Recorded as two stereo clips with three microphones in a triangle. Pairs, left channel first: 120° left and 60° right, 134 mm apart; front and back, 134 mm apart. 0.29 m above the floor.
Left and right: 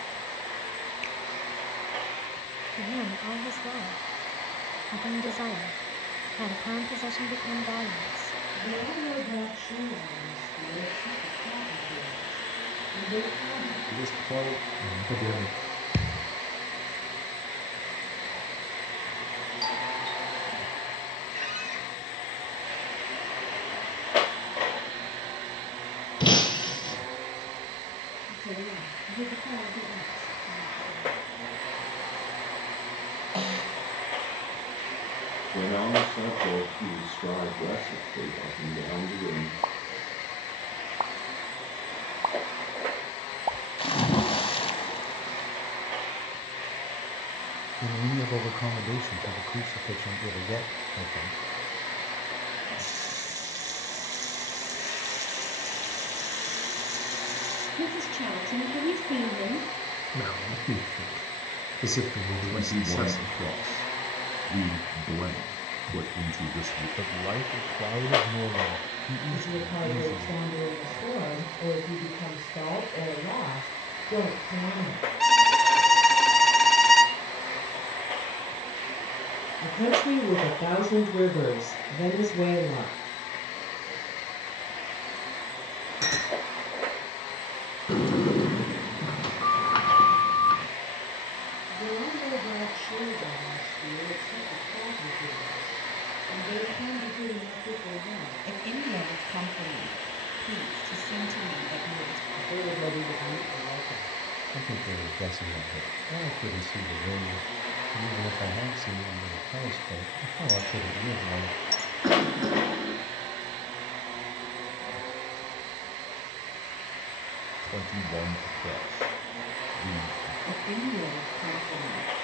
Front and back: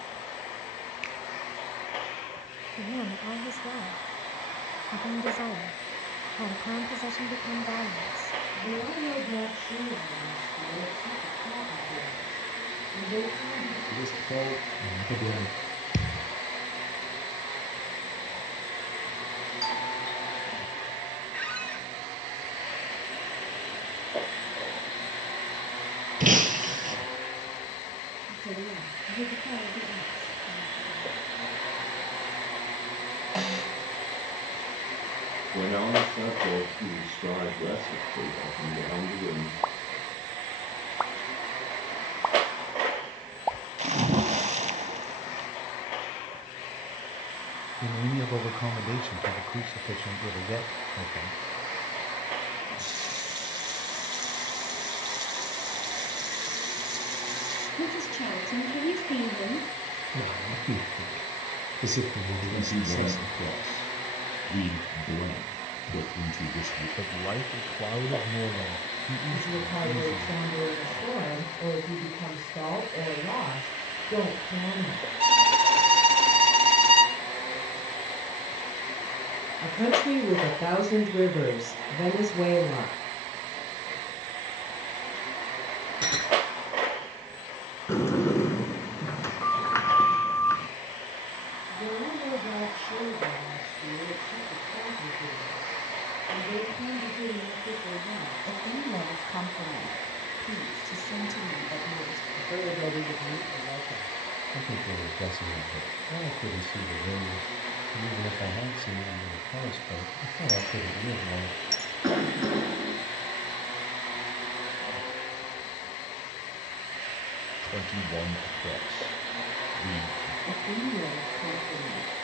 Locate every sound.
1.0 s a finger snap: 95° left, 3 m
2.8 s a woman speaking: 20° left, 1.0 m
8.6 s a woman speaking: 90° left, 8 m
13.9 s a man speaking: 5° left, 3.5 m
15.9 s a thud: 15° left, 1.1 m
19.6 s a doorbell: 115° right, 4 m
21.3 s a squeak: 80° right, 2.5 m
26.2 s breaking glass: 175° left, 2.5 m
28.3 s a woman speaking: 90° right, 5 m
33.4 s a snare drum: 95° right, 1.6 m
35.5 s a man speaking: 155° left, 9 m
39.6 s a pop: 80° right, 0.7 m
43.8 s a splash: 160° left, 0.7 m
47.8 s a man speaking: 115° left, 0.9 m
52.8 s a running tap: 120° right, 5.5 m
57.8 s a woman speaking: 30° right, 6 m
60.1 s a man speaking: 175° right, 2.5 m
62.4 s a man speaking: 5° left, 2.5 m
67.0 s a man speaking: 35° right, 1.0 m
69.3 s a woman speaking: 70° left, 8.5 m
75.2 s a violin: 150° right, 1.3 m
79.6 s a woman speaking: 90° left, 7 m
86.0 s a clink: 125° right, 5.5 m
87.9 s a sliding door: 70° left, 1.0 m
91.7 s a woman speaking: 140° left, 6.5 m
98.5 s a woman speaking: 55° right, 2 m
102.4 s a man speaking: 90° left, 9 m
104.5 s a man speaking: 20° right, 1.6 m
110.5 s a dropped coin: 85° right, 0.6 m
112.0 s a cough: 120° right, 3 m
117.6 s a man speaking: 80° right, 1.4 m
120.5 s a woman speaking: 75° right, 4.5 m